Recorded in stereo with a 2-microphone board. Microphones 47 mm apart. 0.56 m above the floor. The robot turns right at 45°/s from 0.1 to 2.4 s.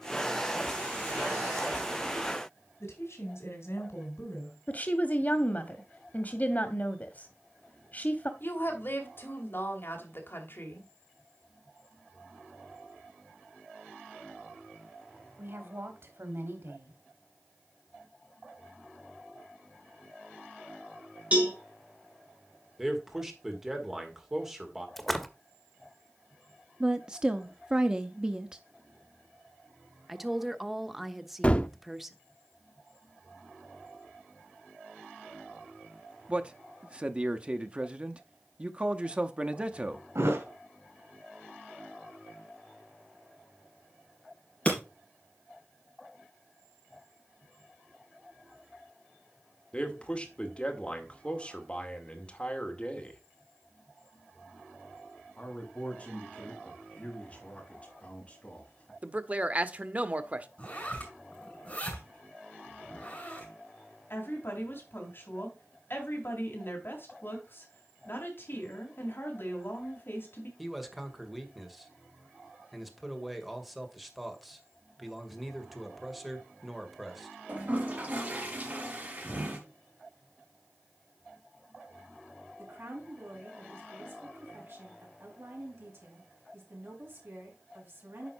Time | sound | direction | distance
2.8 | a woman speaking | 70° left (ahead or behind) | 2 m
4.7 | a woman speaking | 40° left (ahead or behind) | 1.0 m
8.4 | a woman speaking | 55° left (ahead or behind) | 3 m
15.4 | a woman speaking | 65° right (ahead or behind) | 2.5 m
21.3 | a cowbell | 30° right (ahead or behind) | 2.5 m
22.8 | a man speaking | 10° right (ahead or behind) | 2 m
25.0 | a splash | 5° left (ahead or behind) | 1.0 m
26.8 | a woman speaking | 15° right (ahead or behind) | 0.8 m
30.1 | a woman speaking | 5° right (ahead or behind) | 0.9 m
31.4 | a gunshot | 30° left (ahead or behind) | 0.6 m
36.3 | a man speaking | 25° right (ahead or behind) | 0.7 m
40.1 | a thud | 80° right | 3.5 m
44.6 | breaking glass | 30° left (ahead or behind) | 4 m
49.7 | a man speaking | 25° left (ahead or behind) | 1.9 m
55.4 | a man speaking | 30° left (ahead or behind) | 5 m
59.0 | a man speaking | 30° right (ahead or behind) | 0.9 m
60.6 | a zipper | 30° left (ahead or behind) | 5.5 m
64.1 | a woman speaking | 55° left (ahead or behind) | 3.5 m
70.6 | a man speaking | centre (ahead or behind) | 1.9 m
77.5 | a toilet flushing | 35° right (ahead or behind) | 4 m
82.6 | a woman speaking | 60° right (ahead or behind) | 5 m